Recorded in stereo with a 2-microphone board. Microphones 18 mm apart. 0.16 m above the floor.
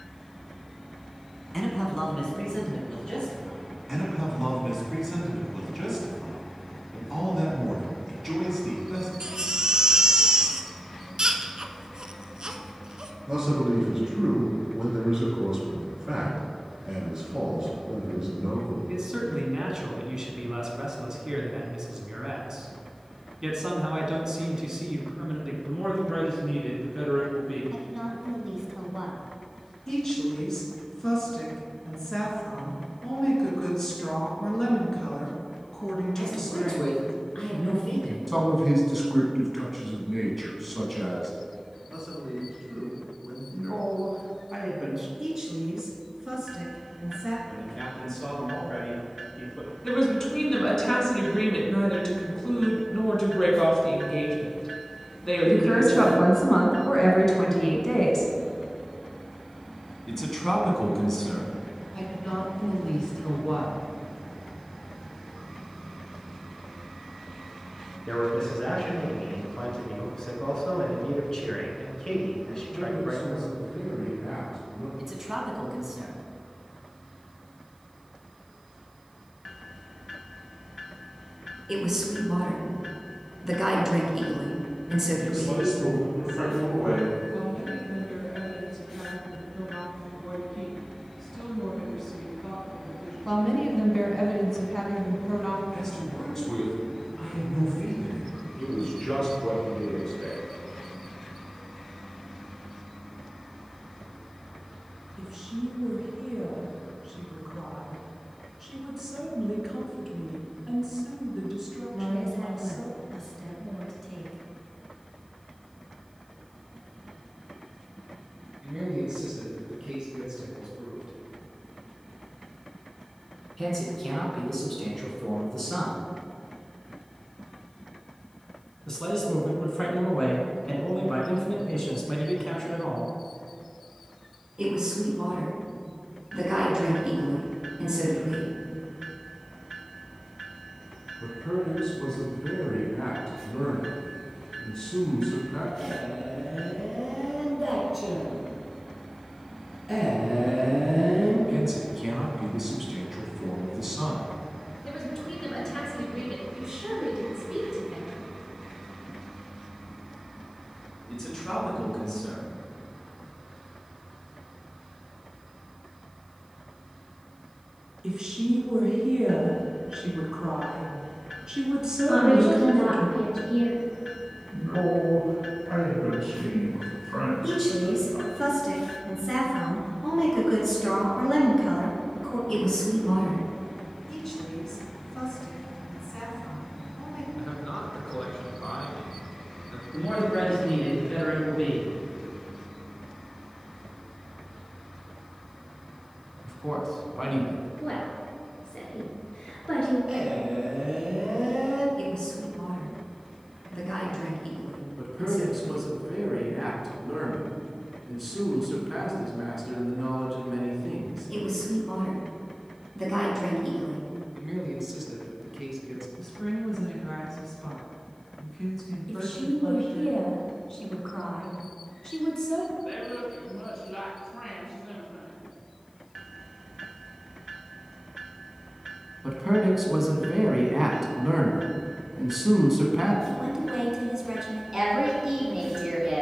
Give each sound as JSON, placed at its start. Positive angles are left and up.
{"t": 1.5, "sound": "a man speaking", "side_deg": 20, "distance_m": 1.1}
{"t": 3.9, "sound": "a man speaking", "side_deg": 10, "distance_m": 1.8}
{"t": 9.2, "sound": "a baby crying", "side_deg": -35, "distance_m": 0.5}
{"t": 13.3, "sound": "a man speaking", "side_deg": -25, "distance_m": 2.0}
{"t": 18.9, "sound": "a man speaking", "side_deg": -30, "distance_m": 1.1}
{"t": 25.6, "sound": "a man speaking", "side_deg": 25, "distance_m": 1.7}
{"t": 27.7, "sound": "a woman speaking", "side_deg": -15, "distance_m": 1.1}
{"t": 29.9, "sound": "a woman speaking", "side_deg": 30, "distance_m": 1.8}
{"t": 36.2, "sound": "a man speaking", "side_deg": 55, "distance_m": 1.8}
{"t": 38.3, "sound": "a man speaking", "side_deg": 0, "distance_m": 1.0}
{"t": 41.9, "sound": "a man speaking", "side_deg": -35, "distance_m": 1.6}
{"t": 43.5, "sound": "a man speaking", "side_deg": -15, "distance_m": 1.3}
{"t": 45.2, "sound": "a woman speaking", "side_deg": -20, "distance_m": 1.7}
{"t": 47.5, "sound": "a man speaking", "side_deg": 20, "distance_m": 2.5}
{"t": 49.8, "sound": "a woman speaking", "side_deg": 30, "distance_m": 1.5}
{"t": 55.5, "sound": "a woman speaking", "side_deg": 25, "distance_m": 1.1}
{"t": 60.1, "sound": "a man speaking", "side_deg": 20, "distance_m": 1.0}
{"t": 62.0, "sound": "a woman speaking", "side_deg": 40, "distance_m": 1.6}
{"t": 68.1, "sound": "a man speaking", "side_deg": 35, "distance_m": 1.5}
{"t": 72.5, "sound": "a man speaking", "side_deg": 35, "distance_m": 2.0}
{"t": 75.0, "sound": "a man speaking", "side_deg": -15, "distance_m": 1.0}
{"t": 81.7, "sound": "a woman speaking", "side_deg": -10, "distance_m": 1.5}
{"t": 85.3, "sound": "a man speaking", "side_deg": 15, "distance_m": 2.0}
{"t": 87.3, "sound": "a woman speaking", "side_deg": 10, "distance_m": 1.5}
{"t": 93.2, "sound": "a woman speaking", "side_deg": 20, "distance_m": 1.1}
{"t": 95.7, "sound": "a man speaking", "side_deg": 20, "distance_m": 1.8}
{"t": 98.6, "sound": "a man speaking", "side_deg": 25, "distance_m": 1.7}
{"t": 105.2, "sound": "a woman speaking", "side_deg": -5, "distance_m": 1.5}
{"t": 111.9, "sound": "a woman speaking", "side_deg": 20, "distance_m": 1.6}
{"t": 118.6, "sound": "a man speaking", "side_deg": -50, "distance_m": 1.7}
{"t": 123.6, "sound": "a man speaking", "side_deg": 20, "distance_m": 2.0}
{"t": 128.9, "sound": "a man speaking", "side_deg": 35, "distance_m": 1.5}
{"t": 134.6, "sound": "a woman speaking", "side_deg": -30, "distance_m": 1.7}
{"t": 141.2, "sound": "a man speaking", "side_deg": 40, "distance_m": 1.4}
{"t": 145.8, "sound": "a man speaking", "side_deg": 0, "distance_m": 2.5}
{"t": 151.5, "sound": "a man speaking", "side_deg": -10, "distance_m": 1.3}
{"t": 154.8, "sound": "a woman speaking", "side_deg": 30, "distance_m": 2.0}
{"t": 156.5, "sound": "a woman speaking", "side_deg": -35, "distance_m": 1.8}
{"t": 161.1, "sound": "a man speaking", "side_deg": 30, "distance_m": 1.9}
{"t": 168.0, "sound": "a woman speaking", "side_deg": -35, "distance_m": 1.6}
{"t": 172.1, "sound": "a woman speaking", "side_deg": 30, "distance_m": 2.0}
{"t": 174.5, "sound": "a man speaking", "side_deg": -20, "distance_m": 1.7}
{"t": 177.4, "sound": "a woman speaking", "side_deg": 0, "distance_m": 2.0}
{"t": 182.5, "sound": "a woman speaking", "side_deg": 35, "distance_m": 1.8}
{"t": 184.1, "sound": "a woman speaking", "side_deg": 20, "distance_m": 1.6}
{"t": 187.4, "sound": "a man speaking", "side_deg": 40, "distance_m": 1.5}
{"t": 189.9, "sound": "a man speaking", "side_deg": 50, "distance_m": 2.5}
{"t": 196.4, "sound": "a man speaking", "side_deg": 20, "distance_m": 1.0}
{"t": 197.8, "sound": "a woman speaking", "side_deg": 60, "distance_m": 2.0}
{"t": 200.1, "sound": "a man speaking", "side_deg": -45, "distance_m": 1.8}
{"t": 202.0, "sound": "a woman speaking", "side_deg": 50, "distance_m": 2.0}
{"t": 204.9, "sound": "a man speaking", "side_deg": 5, "distance_m": 1.7}
{"t": 211.3, "sound": "a woman speaking", "side_deg": 5, "distance_m": 1.8}
{"t": 214.3, "sound": "a man speaking", "side_deg": -10, "distance_m": 1.0}
{"t": 216.2, "sound": "a woman speaking", "side_deg": 15, "distance_m": 1.1}
{"t": 219.1, "sound": "a woman speaking", "side_deg": 35, "distance_m": 1.5}
{"t": 222.8, "sound": "a woman speaking", "side_deg": 20, "distance_m": 1.8}
{"t": 229.2, "sound": "a man speaking", "side_deg": -10, "distance_m": 1.0}
{"t": 233.2, "sound": "a woman speaking", "side_deg": -20, "distance_m": 1.3}
{"t": 234.7, "sound": "a woman speaking", "side_deg": -25, "distance_m": 2.0}